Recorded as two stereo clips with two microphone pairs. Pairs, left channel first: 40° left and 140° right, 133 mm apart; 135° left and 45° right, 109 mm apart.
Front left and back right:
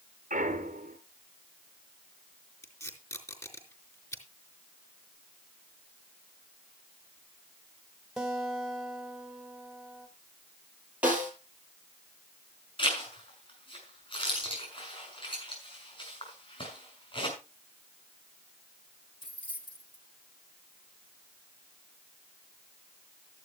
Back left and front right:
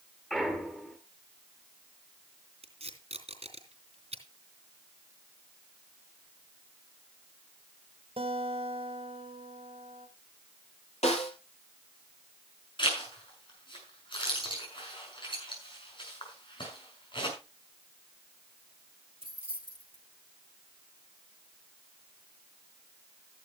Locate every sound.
0.3 s a clunk: 140° right, 1.4 m
2.6 s tape being pulled: 25° right, 4 m
8.2 s a guitar: 55° right, 1.7 m
11.0 s a snare drum: 145° left, 6 m
12.8 s a zipper: 90° left, 6 m
19.2 s keys jangling: 10° right, 3 m